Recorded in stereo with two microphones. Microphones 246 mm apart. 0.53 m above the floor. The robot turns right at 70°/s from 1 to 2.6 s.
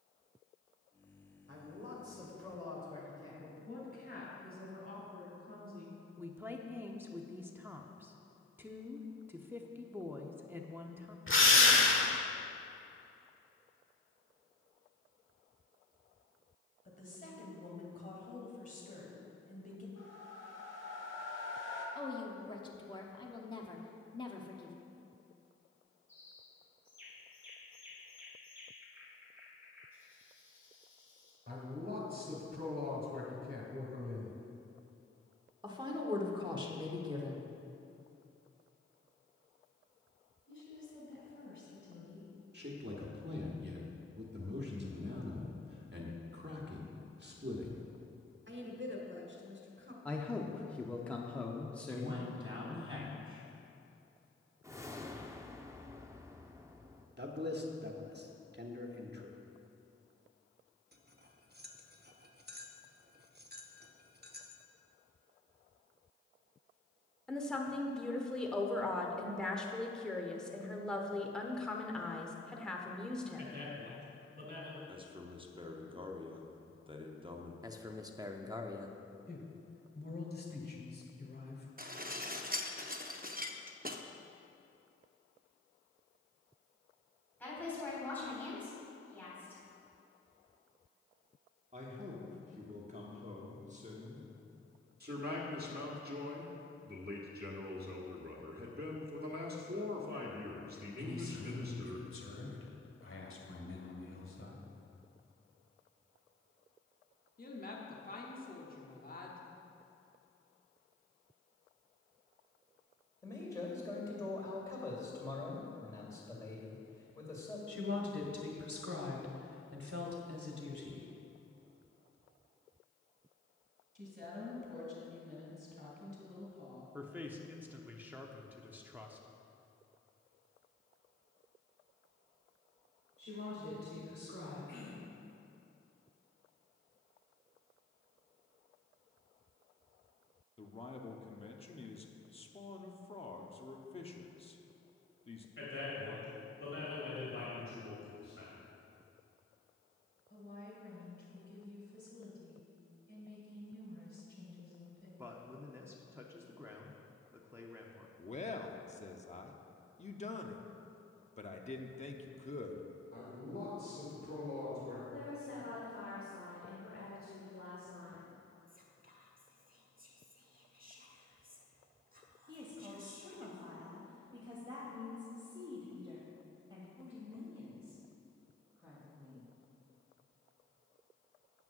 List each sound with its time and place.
1.5 s a man speaking: 60° right, 2.5 m; by 3.5 s 20° left, 2.5 m
3.6 s a woman speaking: 40° left (ahead or behind), 3 m
6.2 s a woman speaking: 10° right (ahead or behind), 0.8 m
11.3 s a drill: 55° left (ahead or behind), 1.5 m
16.9 s a woman speaking: 30° left (ahead or behind), 2 m
20.0 s a whoosh: 80° left, 2 m
21.9 s a woman speaking: 20° left (ahead or behind), 1.0 m
26.1 s a bird: 10° right (ahead or behind), 2.5 m
31.5 s a man speaking: 40° right (ahead or behind), 1.6 m
35.6 s a woman speaking: 20° right (ahead or behind), 1.3 m
40.5 s a woman speaking: 50° left (ahead or behind), 3.5 m
42.5 s a man speaking: 45° right (ahead or behind), 1.3 m
48.5 s a woman speaking: 50° right (ahead or behind), 1.5 m
50.0 s a man speaking: 5° left (ahead or behind), 0.8 m
51.9 s a man speaking: 20° right (ahead or behind), 3.5 m
54.6 s a whoosh: 10° right (ahead or behind), 0.6 m
57.2 s a man speaking: 45° right (ahead or behind), 1.0 m
60.9 s cutlery clinking: 40° right (ahead or behind), 0.7 m
67.3 s a woman speaking: 5° left (ahead or behind), 1.2 m
73.4 s a man speaking: 45° right (ahead or behind), 2.5 m
74.9 s a man speaking: 20° right (ahead or behind), 0.8 m
77.6 s a man speaking: 15° right (ahead or behind), 0.6 m
79.3 s a man speaking: 40° left (ahead or behind), 1.7 m
81.8 s dishes clattering: 35° right (ahead or behind), 0.6 m
87.4 s a woman speaking: 5° left (ahead or behind), 3.5 m
91.7 s a man speaking: 30° right (ahead or behind), 1.2 m
95.0 s a man speaking: 40° right (ahead or behind), 1.3 m
101.0 s a man speaking: 60° left (ahead or behind), 2 m
107.4 s a woman speaking: 35° left (ahead or behind), 1.1 m
113.2 s a man speaking: 15° left (ahead or behind), 2.5 m
117.7 s a woman speaking: 65° right (ahead or behind), 1.4 m
124.0 s a woman speaking: 40° right (ahead or behind), 3 m
126.9 s a man speaking: 5° right (ahead or behind), 0.8 m
133.2 s a woman speaking: 65° left (ahead or behind), 2 m
134.7 s throat clearing: 50° left (ahead or behind), 2.5 m
140.6 s a man speaking: 25° left (ahead or behind), 0.8 m
145.6 s a man speaking: 55° left (ahead or behind), 2.5 m
150.3 s a woman speaking: 40° left (ahead or behind), 3 m
155.2 s a man speaking: 10° right (ahead or behind), 0.8 m
158.2 s a man speaking: 30° left (ahead or behind), 0.7 m
163.1 s a man speaking: 40° left (ahead or behind), 2.5 m
165.1 s a woman speaking: 60° left (ahead or behind), 1.6 m
168.7 s whispering: 35° right (ahead or behind), 1.6 m
172.5 s a woman speaking: 20° right (ahead or behind), 2.5 m
177.0 s a woman speaking: 5° right (ahead or behind), 3 m